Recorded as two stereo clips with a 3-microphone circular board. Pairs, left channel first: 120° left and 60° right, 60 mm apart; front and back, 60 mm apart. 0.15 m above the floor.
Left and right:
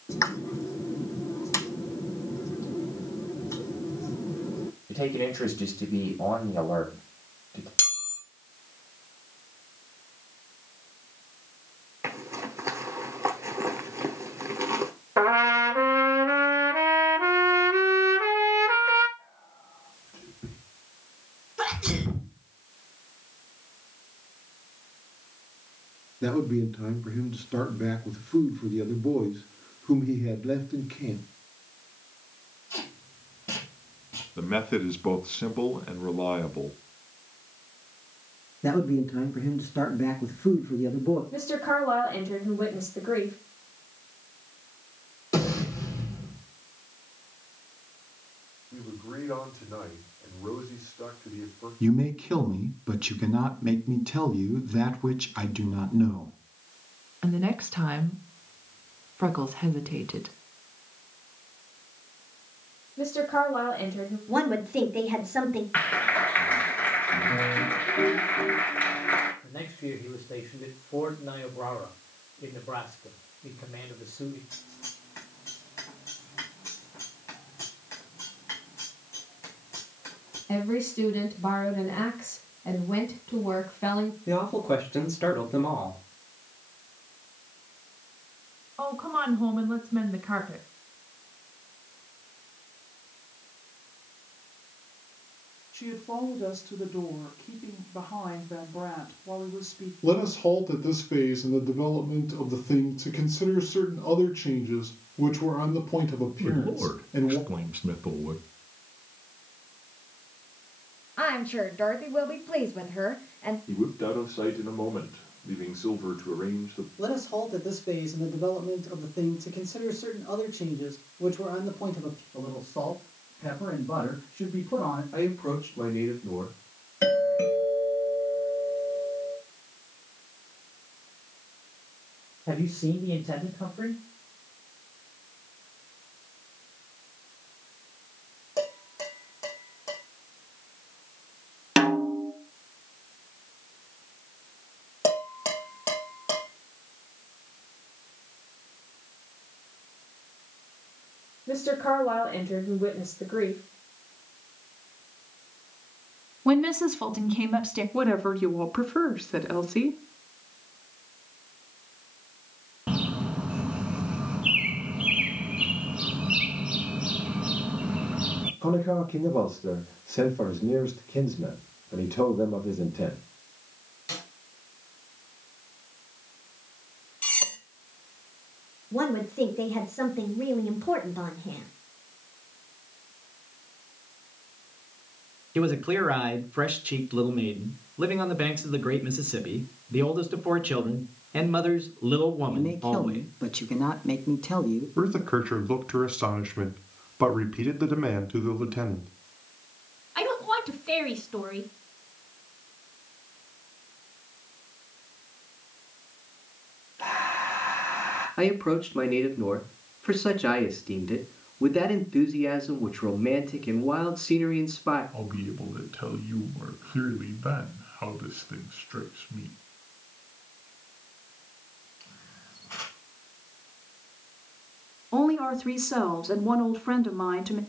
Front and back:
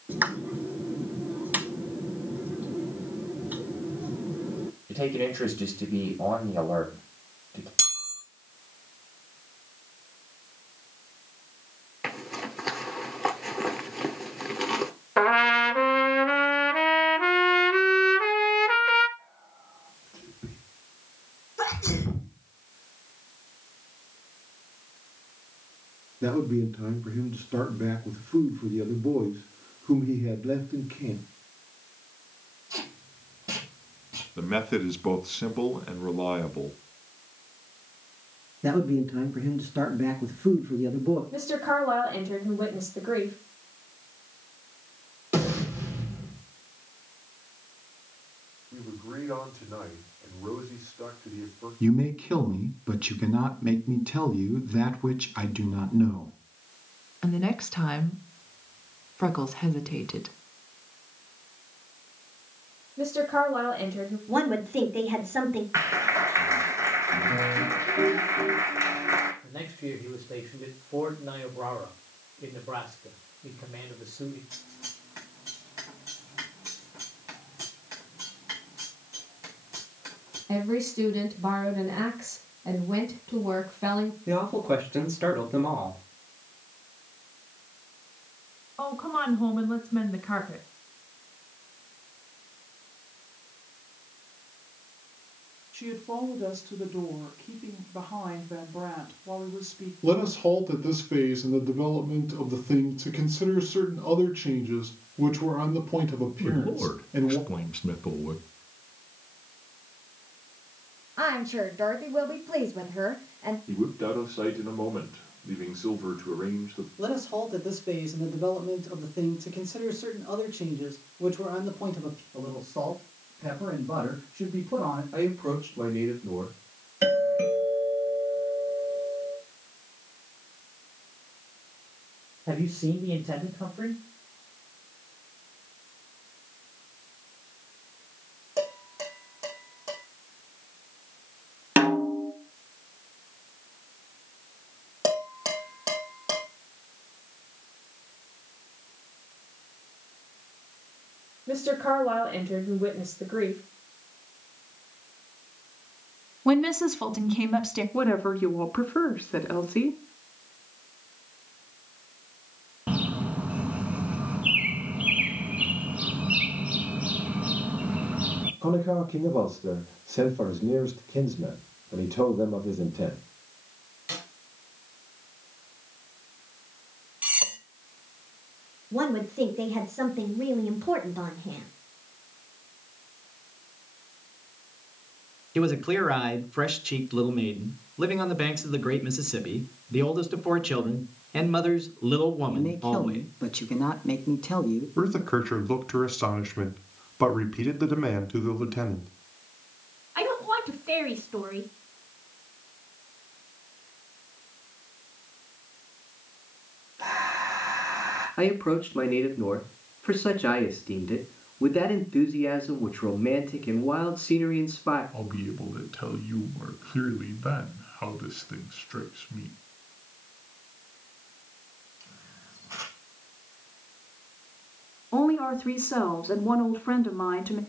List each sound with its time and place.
0.1 s a pop: 125° left, 0.8 m
4.9 s a man speaking: 140° left, 6 m
7.8 s a chime: 170° left, 3.5 m
12.0 s a zipper: 90° right, 0.9 m
15.2 s a trumpet: 80° right, 1.0 m
19.2 s whispering: 165° left, 5.5 m
21.6 s a sneeze: 15° left, 1.6 m
26.2 s a man speaking: 150° right, 2.5 m
32.7 s tape being pulled: 160° left, 4.5 m
34.4 s a man speaking: 90° left, 1.1 m
38.6 s a man speaking: 150° left, 2 m
41.3 s a woman speaking: 160° left, 5 m
45.3 s an explosion: 135° left, 3.5 m
48.7 s a man speaking: 145° left, 7 m
51.8 s a man speaking: 125° right, 1.4 m
57.2 s a woman speaking: 65° right, 1.1 m
63.0 s a woman speaking: 150° left, 4.5 m
64.3 s a woman speaking: 130° right, 2.5 m
65.7 s a clap: 175° left, 1.5 m
69.4 s a man speaking: 155° left, 6.5 m
74.5 s scissors: 160° left, 7 m
80.5 s a woman speaking: 165° left, 5 m
84.3 s a man speaking: 145° left, 3.5 m
88.8 s a woman speaking: 50° right, 1.6 m
95.7 s a woman speaking: 145° left, 3.5 m
100.0 s a man speaking: 145° left, 3 m
106.4 s a man speaking: 50° right, 1.2 m
111.2 s a woman speaking: 175° right, 2.5 m
113.7 s a man speaking: 155° left, 5.5 m
117.0 s a man speaking: 140° left, 3.5 m
122.3 s a man speaking: 160° left, 4 m
125.1 s a man speaking: 150° left, 5 m
127.0 s a doorbell: 150° left, 3.5 m
132.5 s a man speaking: 140° left, 5 m
138.6 s dishes clattering: 145° left, 5.5 m
141.8 s a snare drum: 140° right, 1.9 m
145.0 s dishes clattering: 160° left, 3.5 m
151.5 s a woman speaking: 150° left, 4 m
156.4 s a woman speaking: 105° right, 1.1 m
157.9 s a woman speaking: 45° left, 1.2 m
162.9 s a bird: 125° right, 0.6 m
168.6 s a man speaking: 165° left, 3 m
174.1 s a snare drum: 135° left, 4 m
177.2 s cutlery clinking: 155° left, 0.7 m
178.9 s a woman speaking: 155° left, 3 m
185.6 s a man speaking: 105° right, 1.3 m
192.5 s a man speaking: 60° left, 1.1 m
195.0 s a man speaking: 85° right, 1.2 m
200.2 s a woman speaking: 170° right, 1.7 m
207.0 s breathing: 170° left, 2.5 m
208.4 s a man speaking: 50° left, 1.2 m
215.1 s a man speaking: 90° right, 1.7 m
222.0 s a camera shutter: 160° left, 3.5 m
225.1 s a woman speaking: 35° left, 1.4 m